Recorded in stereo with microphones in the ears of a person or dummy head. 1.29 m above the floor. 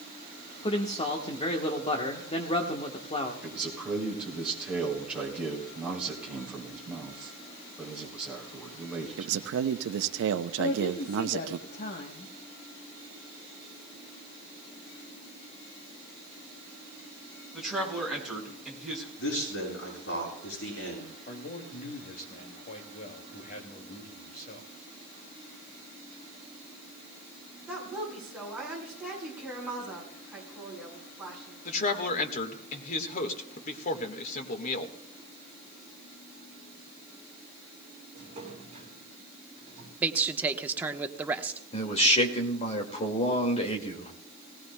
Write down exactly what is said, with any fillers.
Put in salt and very little butter, then rub them with the flour. It was a prelude to this tale which I give, not as it came from his mouth, but as it was afterward related. It was a prelude to this tale which I, I give, not as it came. Time. The traveler entered, and his... This, then, I thought, is the end. Our Lord knew this man quite well, who had no root in himself. That will be so. I understand you, Karamazov, cried Kolya with flashing. The traveler entered, and his host put before him a simple meal. Bates should take his turn with the rest. It was shaken by a prolonged ague.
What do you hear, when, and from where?
0.6 s a man speaking: 35° left (ahead or behind), 1.2 m
3.4 s a man speaking: 5° right (ahead or behind), 3.5 m
9.2 s a man speaking: 70° right (ahead or behind), 0.7 m
10.6 s a woman speaking: 55° left (ahead or behind), 1.1 m
17.5 s a man speaking: centre (ahead or behind), 5.5 m
19.2 s a man speaking: 70° left (ahead or behind), 7 m
21.3 s a man speaking: 50° left (ahead or behind), 2.5 m
27.7 s a woman speaking: 5° right (ahead or behind), 8.5 m
31.6 s a man speaking: 45° left (ahead or behind), 1.6 m
38.1 s a drawer: 30° right (ahead or behind), 7.5 m
40.0 s a man speaking: 10° right (ahead or behind), 1.1 m
41.7 s a man speaking: 40° left (ahead or behind), 2 m